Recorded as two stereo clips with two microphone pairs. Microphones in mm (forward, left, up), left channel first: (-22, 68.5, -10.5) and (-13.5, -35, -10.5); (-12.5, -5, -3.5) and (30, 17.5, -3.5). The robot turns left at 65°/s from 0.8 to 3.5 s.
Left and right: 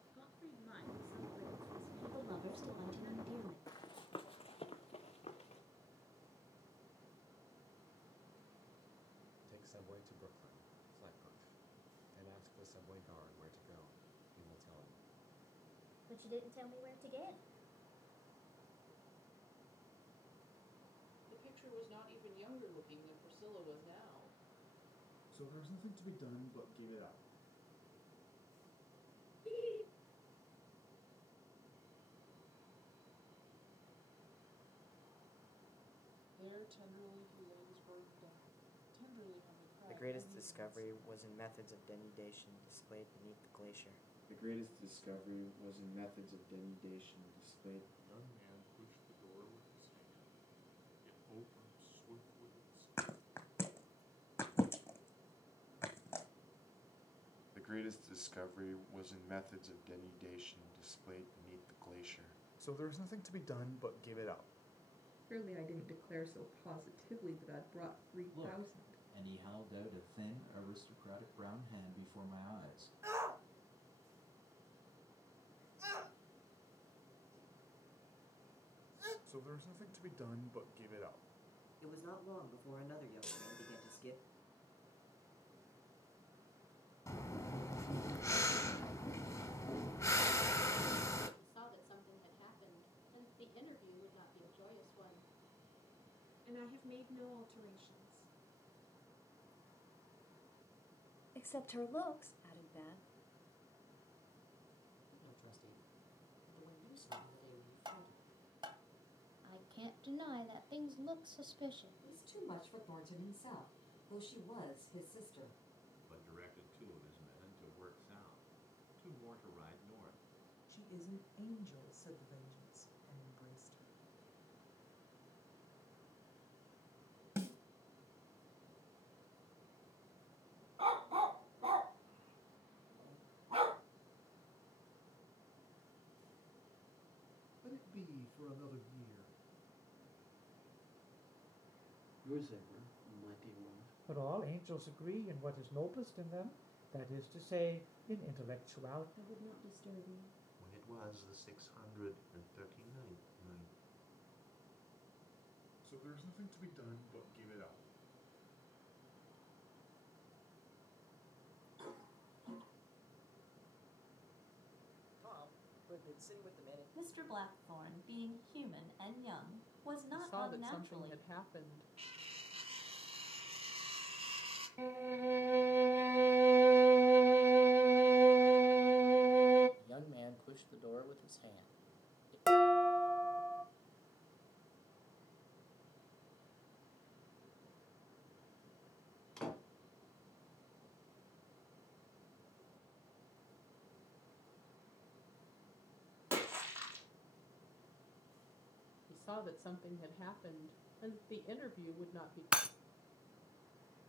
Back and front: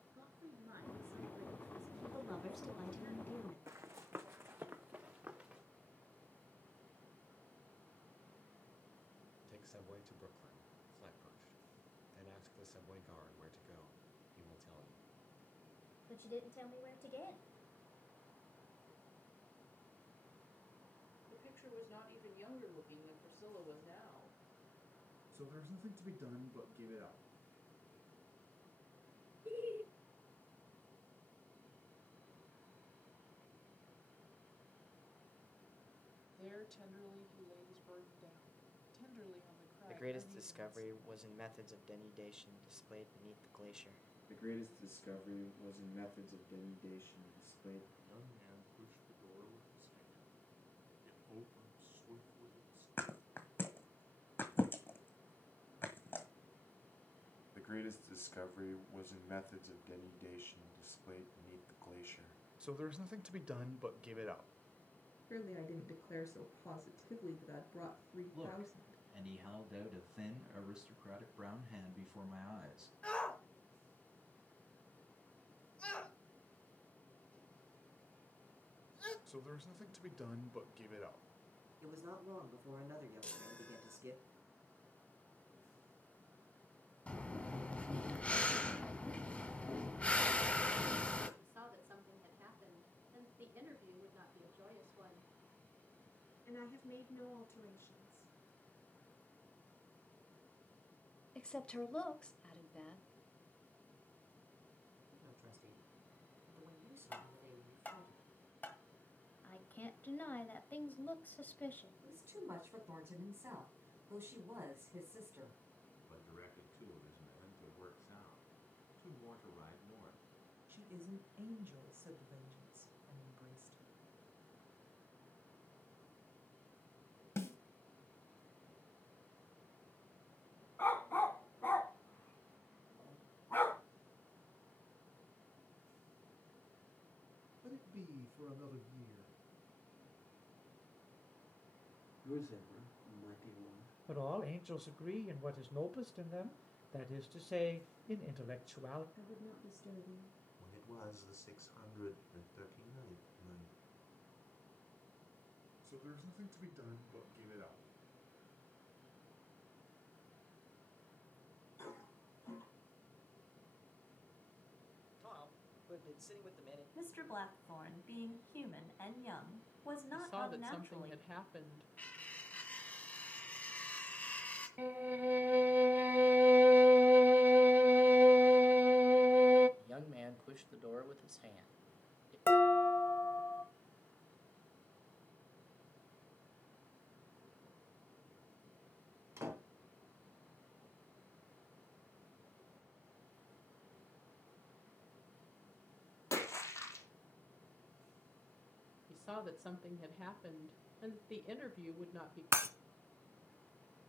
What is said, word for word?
Godfrey Knight celebrates for the lovers delighting in viewing. Take subway to Brooklyn, Flatbush. Then ask the subway guard where to go. He will tell you. But you didn't tell me where to get. The picture was not even younger looking than Priscilla was now. So there's nothing to be done but give it up. There tenderly he laid his burden down. Tenderly on the crag. The greatest discovery was in methods of denudation displayed beneath the glacier. The greatest discovery was in methods of denudation displayed. The young man pushed the door with his hand. It opened swiftly and slowly. The greatest discovery was in methods of denudation displayed beneath the glacier. So there was nothing to be done but give it up. Surely I didn't declare so positively that I'd brought three thousand. And he held out a thin, aristocratic brown hand before my eyes. So there was nothing to be done but give it up. It was not long before another young man began to skip. Saw that something had happened, and the interview would not be a joyous one. And I have made no alterations. Except her looks, added Beth. No, Trusty. The way you saw the day you frightened. I can't deny that things look suspicious. It was too much for Thornton himself, though she was his sister. But directed two of his men to work south, two more to ride north. She is an angel, said the Vengeance, and embraced her. Let it be for another year. Yours ever, my dear one. But all angels agree in what is noblest in them, that is to say, in intellectuality. I would not disturb you. When it was the six hundred thirty-ninth night. So there's nothing to be done but give it up. Tom, who had been sitting with the man in... Mister Blackthorne, being human and young, was not saw that something had happened. The young man pushed the door with his hand. He saw that something had happened, and the interview would not be...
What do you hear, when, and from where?
0.1 s a woman speaking: 15° left, 4 m; by 3.1 s 140° right, 4 m
2.1 s a woman speaking: 35° right, 3.5 m; by 3.6 s 120° right, 3.5 m
3.7 s running footsteps: 40° left, 1.1 m; by 5.6 s 95° left, 1.7 m
9.5 s a man speaking: 70° right, 1.3 m
16.1 s a woman speaking: 145° right, 1.4 m
21.3 s a woman speaking: 115° right, 6.5 m
25.3 s a man speaking: 60° left, 3.5 m
29.4 s laughter: 15° left, 1.9 m
36.4 s a woman speaking: 70° right, 1.7 m
39.9 s a man speaking: 80° left, 0.9 m
44.3 s a man speaking: 125° right, 6 m
48.0 s a man speaking: 15° right, 2.5 m
53.0 s a thud: 160° left, 1.6 m
57.5 s a man speaking: 170° right, 1.9 m
62.6 s a man speaking: 75° left, 0.9 m
65.3 s a woman speaking: 160° right, 4 m
68.3 s a man speaking: 45° right, 2 m
73.0 s a shout: 115° right, 1.3 m
79.3 s a man speaking: 55° right, 1.2 m
81.8 s a man speaking: 25° left, 4 m
83.2 s a chime: 165° left, 0.6 m
87.1 s breathing: 150° left, 1.9 m
91.4 s a woman speaking: 55° left, 3 m
96.5 s a woman speaking: 120° right, 6 m
101.3 s a woman speaking: 150° left, 1.4 m
105.1 s a man speaking: 60° left, 3 m
107.1 s tapping: 110° right, 1.8 m
109.4 s a woman speaking: 110° right, 1.4 m
112.0 s a woman speaking: 60° left, 3 m
116.1 s a man speaking: 160° right, 4 m
120.7 s a woman speaking: 45° left, 2 m
127.4 s a snare drum: 150° right, 1.6 m
130.8 s a dog barking: 105° right, 1.0 m
137.6 s a man speaking: 10° right, 3.5 m
142.2 s a man speaking: 135° right, 5.5 m
144.1 s a man speaking: 50° right, 1.0 m
149.2 s a woman speaking: 125° right, 5 m
150.6 s a man speaking: 160° right, 2.5 m
155.8 s a man speaking: 15° left, 4.5 m
161.8 s a toilet flushing: 125° right, 5 m
165.2 s a man speaking: 70° right, 1.6 m
166.9 s a woman speaking: 120° right, 2.5 m
170.1 s a woman speaking: 90° left, 1.1 m
172.0 s cutlery clinking: 95° right, 1.6 m
174.8 s a violin: 20° right, 0.6 m
179.8 s a man speaking: 95° left, 1.3 m
182.5 s dishes clattering: straight behind, 1.3 m
189.4 s a door slam: 10° left, 2.5 m
196.3 s a splash: 155° right, 2.5 m
199.1 s a woman speaking: 95° left, 1.2 m
202.5 s breaking glass: 5° right, 1.1 m